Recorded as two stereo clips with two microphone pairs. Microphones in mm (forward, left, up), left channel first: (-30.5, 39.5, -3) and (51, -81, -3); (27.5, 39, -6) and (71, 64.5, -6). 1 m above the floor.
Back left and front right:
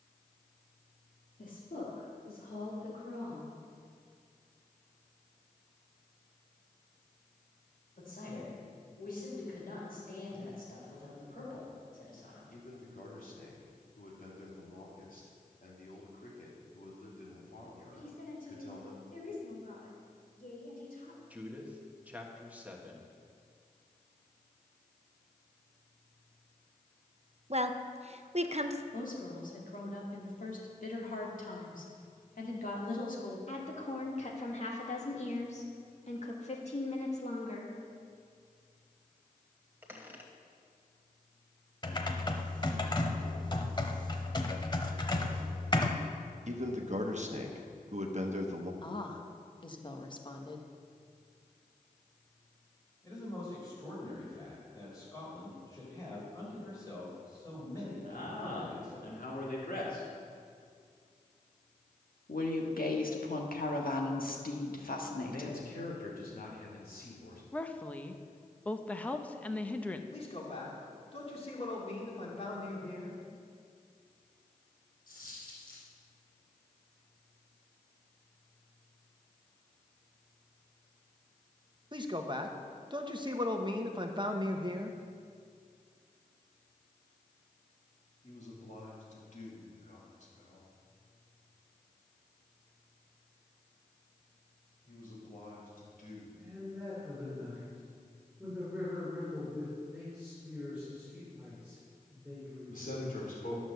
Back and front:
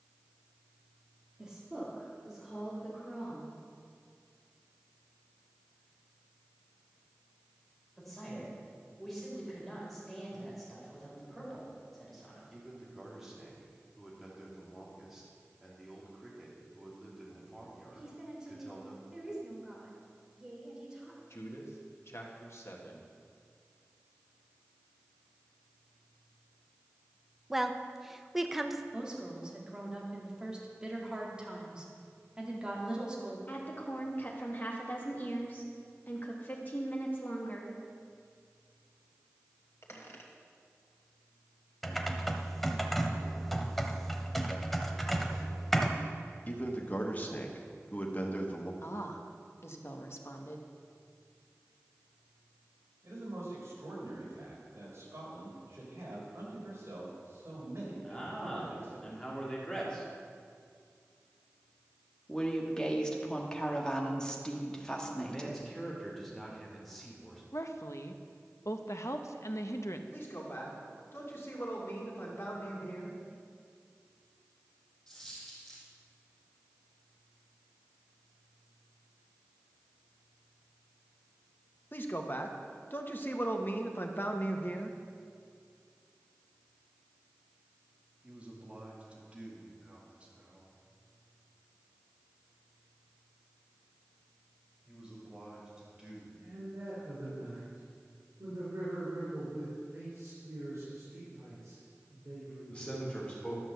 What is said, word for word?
This book was called the Quran. But sire, we simply could not stand that stuff without the purple, said Asano. Even the garter snake, who had been there the longest, and the old cricket, who had lived in the farmyard, Peace be unto could you. Tell them. There is no God. Yea, and he taught. Judith, chapter seven. Well, we've come to... Those girls had grown up in the first bitter hard times, and had got little school. Had the corn cut from half a dozen ears, and cook fifteen minutes longer. Even the garter snake, who had been there the longest. Ah, Isabel responded. It is a most extraordinary fact that Scotland should have unto herself so many ah, lilies. And how were they dressed? William gazed upon caravan and steed, fascinated. The man's character does not have its seahorse. Roughly, both the helps and the hindrance. Please go back. Don't you see what it'll mean if I found you here? Please go back. Don't you see what it'll mean if I found you here? He was obliged to do without his power. He was obliged to do. And that other night, when the river rippled with great smears of streetlights, they grew. The senator spoke.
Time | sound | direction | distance
1.4 | a woman speaking | 100° left | 1.9 m
8.0 | a man speaking | 125° left | 4 m
12.5 | a man speaking | 115° left | 3 m
17.9 | a woman speaking | 105° left | 3 m
21.3 | a man speaking | 135° right | 1.4 m
27.5 | a woman speaking | 45° right | 0.6 m
28.9 | a woman speaking | 100° left | 2 m
33.5 | a woman speaking | 160° left | 1.7 m
39.8 | a squeak | 130° right | 1.5 m
41.8 | typing on a keyboard | 120° left | 0.8 m
46.5 | a man speaking | 90° right | 1.0 m
48.8 | a woman speaking | straight behind | 1.0 m
53.0 | a man speaking | 55° left | 4.5 m
58.0 | a man speaking | 135° left | 2.5 m
62.3 | a woman speaking | 135° left | 1.4 m
65.2 | a man speaking | 125° left | 2.5 m
67.5 | a woman speaking | 155° right | 0.7 m
70.1 | a man speaking | 170° left | 2.5 m
75.1 | a dropped coin | 130° left | 3.5 m
81.9 | a man speaking | 105° right | 0.9 m
88.2 | a man speaking | 95° left | 2.5 m
94.8 | a man speaking | 105° left | 4 m
96.4 | a man speaking | 25° left | 4 m
102.7 | a man speaking | 140° left | 3.5 m